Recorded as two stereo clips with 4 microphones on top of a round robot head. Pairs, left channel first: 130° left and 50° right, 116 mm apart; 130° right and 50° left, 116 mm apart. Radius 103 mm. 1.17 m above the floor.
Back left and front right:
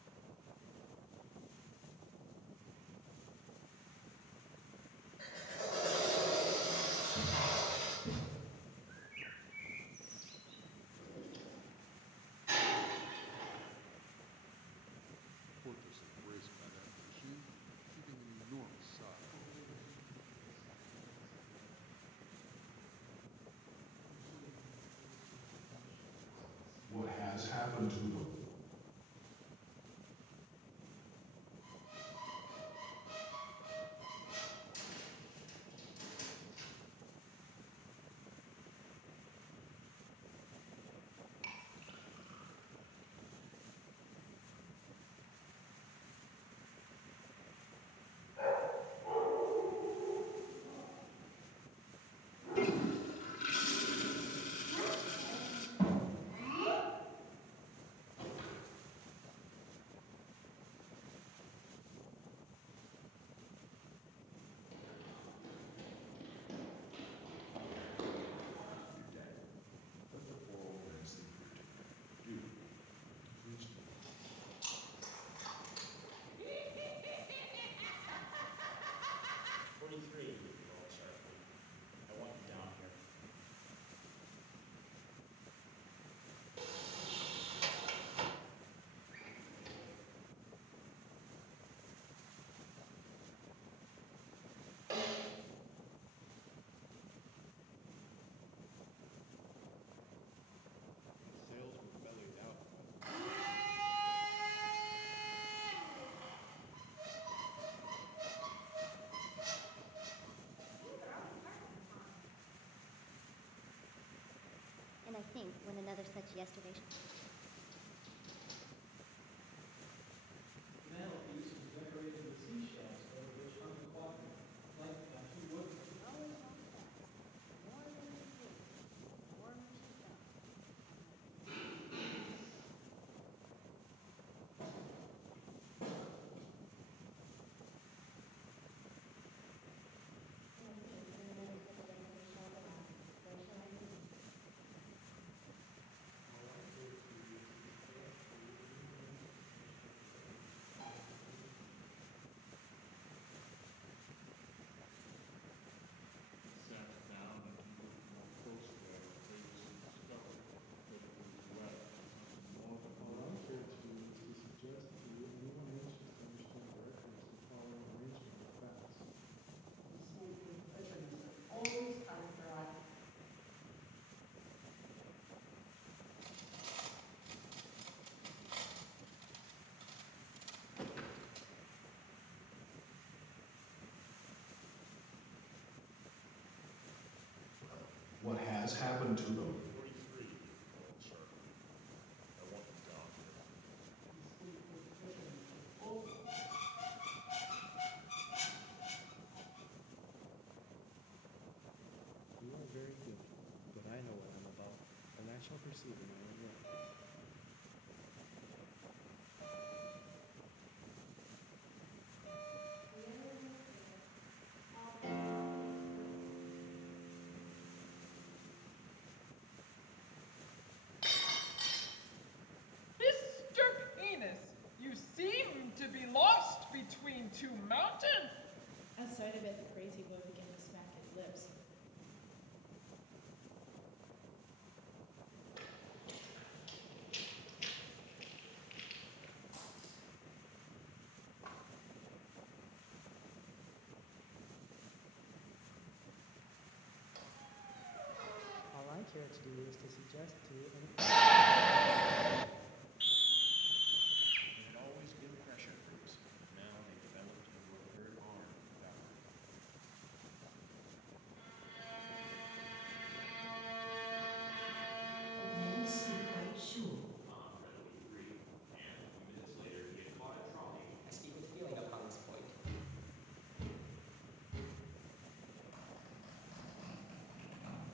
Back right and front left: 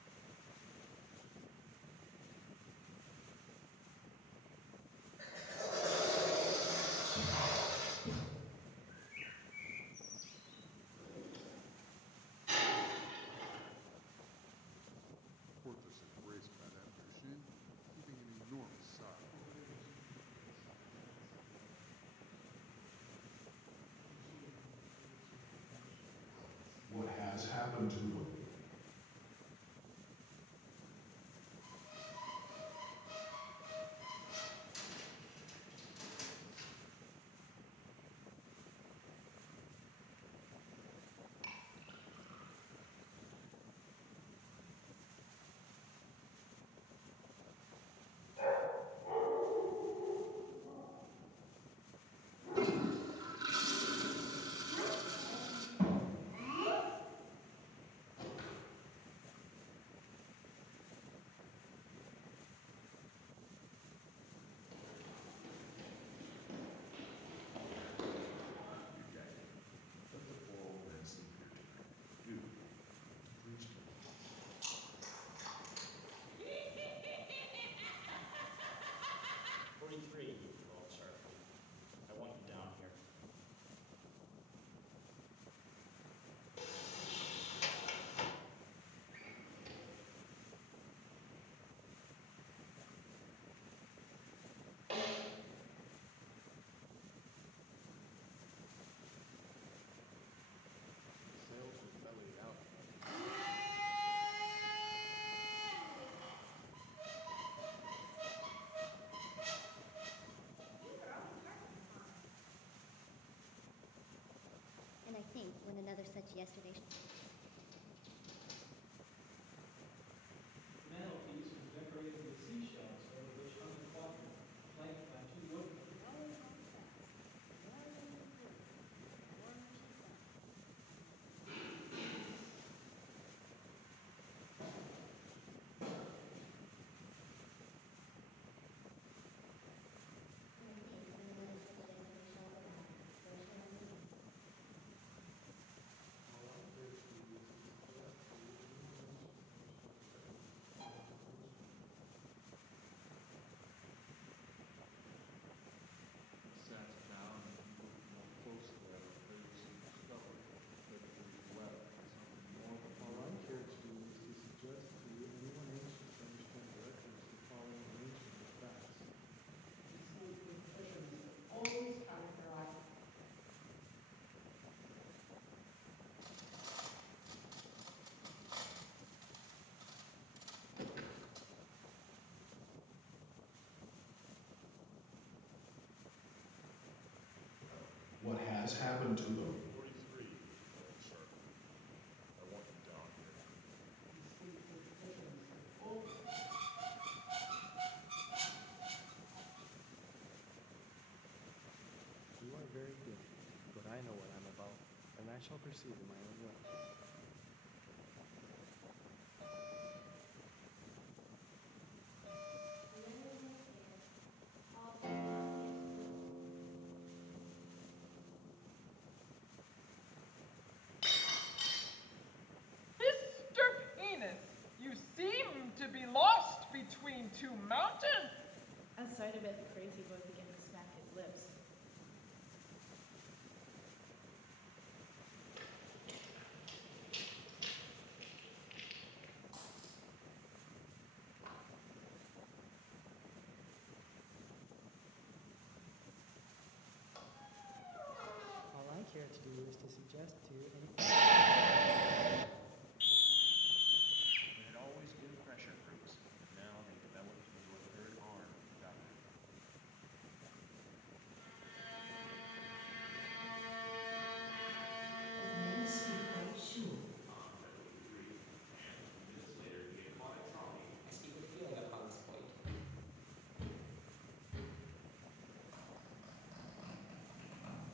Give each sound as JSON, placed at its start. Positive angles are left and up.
{"t": 5.2, "sound": "a drill", "azimuth_deg": 120, "distance_m": 5.5}
{"t": 7.2, "sound": "a thud", "azimuth_deg": 135, "distance_m": 5.5}
{"t": 8.9, "sound": "a bird", "azimuth_deg": -140, "distance_m": 1.3}
{"t": 10.9, "sound": "a drawer", "azimuth_deg": 150, "distance_m": 1.2}
{"t": 12.5, "sound": "breaking glass", "azimuth_deg": 20, "distance_m": 3.0}
{"t": 15.6, "sound": "a man speaking", "azimuth_deg": -10, "distance_m": 0.7}
{"t": 19.3, "sound": "a woman speaking", "azimuth_deg": 160, "distance_m": 3.5}
{"t": 26.3, "sound": "a man speaking", "azimuth_deg": 165, "distance_m": 7.0}
{"t": 31.6, "sound": "a squeak", "azimuth_deg": 170, "distance_m": 5.5}
{"t": 34.7, "sound": "a cupboard door", "azimuth_deg": 135, "distance_m": 2.5}
{"t": 36.5, "sound": "a crack", "azimuth_deg": 145, "distance_m": 5.0}
{"t": 41.4, "sound": "a clink", "azimuth_deg": 0, "distance_m": 3.5}
{"t": 48.4, "sound": "a dog barking", "azimuth_deg": -175, "distance_m": 6.5}
{"t": 52.5, "sound": "a toilet flushing", "azimuth_deg": 110, "distance_m": 0.9}
{"t": 54.7, "sound": "a child speaking", "azimuth_deg": 75, "distance_m": 4.5}
{"t": 58.2, "sound": "a whoosh", "azimuth_deg": 170, "distance_m": 2.5}
{"t": 64.7, "sound": "running footsteps", "azimuth_deg": 95, "distance_m": 1.5}
{"t": 68.9, "sound": "a man speaking", "azimuth_deg": 165, "distance_m": 2.5}
{"t": 73.9, "sound": "chewing", "azimuth_deg": 80, "distance_m": 6.0}
{"t": 76.3, "sound": "laughter", "azimuth_deg": 10, "distance_m": 1.3}
{"t": 79.8, "sound": "a man speaking", "azimuth_deg": 10, "distance_m": 2.0}
{"t": 86.6, "sound": "a sliding door", "azimuth_deg": -95, "distance_m": 0.5}
{"t": 89.1, "sound": "a drawer", "azimuth_deg": 35, "distance_m": 2.5}
{"t": 94.9, "sound": "a snare drum", "azimuth_deg": 10, "distance_m": 1.4}
{"t": 101.2, "sound": "a man speaking", "azimuth_deg": 105, "distance_m": 1.1}
{"t": 103.0, "sound": "a blender", "azimuth_deg": 25, "distance_m": 3.0}
{"t": 106.7, "sound": "a squeak", "azimuth_deg": 10, "distance_m": 1.1}
{"t": 110.7, "sound": "a woman speaking", "azimuth_deg": 60, "distance_m": 4.5}
{"t": 115.0, "sound": "a woman speaking", "azimuth_deg": -135, "distance_m": 0.6}
{"t": 116.9, "sound": "a cupboard door", "azimuth_deg": 180, "distance_m": 1.0}
{"t": 120.8, "sound": "a man speaking", "azimuth_deg": 135, "distance_m": 6.5}
{"t": 125.9, "sound": "a woman speaking", "azimuth_deg": -175, "distance_m": 1.5}
{"t": 131.4, "sound": "throat clearing", "azimuth_deg": 80, "distance_m": 4.5}
{"t": 134.6, "sound": "a thud", "azimuth_deg": 80, "distance_m": 5.5}
{"t": 140.6, "sound": "a woman speaking", "azimuth_deg": -175, "distance_m": 2.5}
{"t": 146.3, "sound": "a man speaking", "azimuth_deg": 105, "distance_m": 3.5}
{"t": 150.8, "sound": "a piano", "azimuth_deg": 80, "distance_m": 3.5}
{"t": 156.4, "sound": "a man speaking", "azimuth_deg": 105, "distance_m": 2.0}
{"t": 163.0, "sound": "a man speaking", "azimuth_deg": 135, "distance_m": 1.2}
{"t": 169.9, "sound": "a woman speaking", "azimuth_deg": -175, "distance_m": 6.5}
{"t": 171.6, "sound": "a finger snap", "azimuth_deg": 130, "distance_m": 0.9}
{"t": 176.2, "sound": "cutlery clinking", "azimuth_deg": -5, "distance_m": 0.6}
{"t": 180.8, "sound": "a whoosh", "azimuth_deg": 50, "distance_m": 0.7}
{"t": 187.6, "sound": "a man speaking", "azimuth_deg": -175, "distance_m": 4.0}
{"t": 189.7, "sound": "a man speaking", "azimuth_deg": 0, "distance_m": 1.4}
{"t": 194.1, "sound": "a woman speaking", "azimuth_deg": 10, "distance_m": 4.0}
{"t": 196.1, "sound": "a squeak", "azimuth_deg": 95, "distance_m": 0.6}
{"t": 202.4, "sound": "a man speaking", "azimuth_deg": 135, "distance_m": 0.6}
{"t": 206.6, "sound": "a doorbell", "azimuth_deg": 100, "distance_m": 3.5}
{"t": 212.9, "sound": "a woman speaking", "azimuth_deg": 180, "distance_m": 4.0}
{"t": 215.0, "sound": "a guitar", "azimuth_deg": 100, "distance_m": 5.5}
{"t": 221.0, "sound": "breaking glass", "azimuth_deg": -175, "distance_m": 7.0}
{"t": 223.0, "sound": "a shout", "azimuth_deg": 150, "distance_m": 0.5}
{"t": 229.0, "sound": "a woman speaking", "azimuth_deg": 130, "distance_m": 2.0}
{"t": 235.6, "sound": "footsteps", "azimuth_deg": 70, "distance_m": 2.0}
{"t": 239.5, "sound": "a dropped coin", "azimuth_deg": 110, "distance_m": 4.0}
{"t": 241.4, "sound": "a clap", "azimuth_deg": 60, "distance_m": 2.5}
{"t": 247.2, "sound": "a squeak", "azimuth_deg": -50, "distance_m": 0.8}
{"t": 248.7, "sound": "a man speaking", "azimuth_deg": 70, "distance_m": 0.7}
{"t": 251.0, "sound": "a shout", "azimuth_deg": 45, "distance_m": 0.8}
{"t": 253.0, "sound": "a scream", "azimuth_deg": -155, "distance_m": 2.0}
{"t": 254.6, "sound": "a man speaking", "azimuth_deg": -20, "distance_m": 1.1}
{"t": 261.4, "sound": "a violin", "azimuth_deg": 165, "distance_m": 6.0}
{"t": 265.4, "sound": "a woman speaking", "azimuth_deg": -175, "distance_m": 5.5}
{"t": 267.2, "sound": "a man speaking", "azimuth_deg": 160, "distance_m": 4.0}
{"t": 271.1, "sound": "a man speaking", "azimuth_deg": 15, "distance_m": 2.5}
{"t": 272.6, "sound": "a thud", "azimuth_deg": 5, "distance_m": 2.5}
{"t": 275.7, "sound": "a zipper", "azimuth_deg": 115, "distance_m": 6.0}